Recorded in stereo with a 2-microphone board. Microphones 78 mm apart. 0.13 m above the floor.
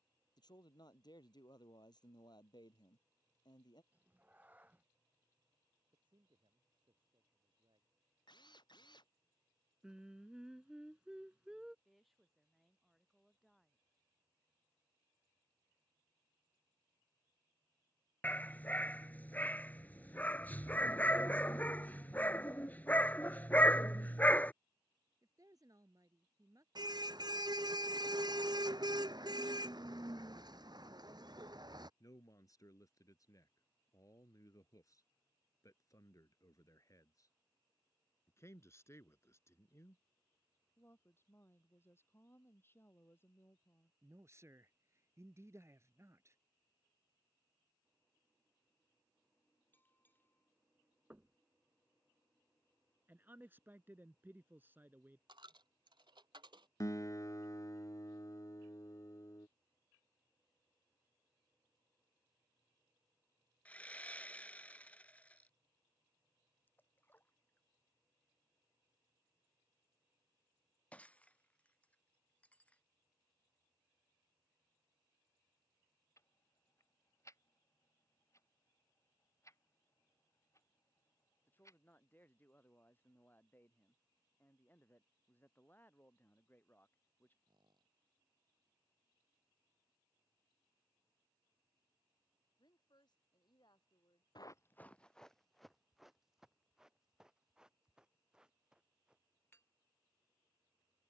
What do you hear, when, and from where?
0.4 s a man speaking: 60° left (ahead or behind)
3.9 s a cat meowing: 20° right (ahead or behind)
5.9 s a man speaking: 80° right
8.3 s a drill: 65° left (ahead or behind)
9.8 s singing: 10° right (ahead or behind)
11.8 s a woman speaking: centre (ahead or behind)
18.2 s a dog barking: 20° left (ahead or behind)
25.2 s a woman speaking: 50° right (ahead or behind)
26.8 s a car horn: 60° right (ahead or behind)
32.0 s a man speaking: 45° left (ahead or behind)
38.3 s a man speaking: 35° left (ahead or behind)
40.8 s a woman speaking: 30° left (ahead or behind)
44.0 s a man speaking: 35° right (ahead or behind)
49.7 s a bell: 25° left (ahead or behind)
51.1 s knocking: 20° right (ahead or behind)
53.1 s a man speaking: 25° right (ahead or behind)
55.3 s a dropped coin: 80° right
56.8 s a guitar: 45° left (ahead or behind)
63.6 s sawing: 20° left (ahead or behind)
66.7 s a splash: 25° left (ahead or behind)
70.9 s breaking glass: 15° left (ahead or behind)
76.2 s ticking: 40° left (ahead or behind)
81.5 s a man speaking: 25° left (ahead or behind)
87.5 s a squeak: 70° right (ahead or behind)
92.6 s a woman speaking: 65° left (ahead or behind)
94.3 s running footsteps: 60° left (ahead or behind); by 99.2 s 10° right (ahead or behind)
99.5 s a clink: 25° left (ahead or behind)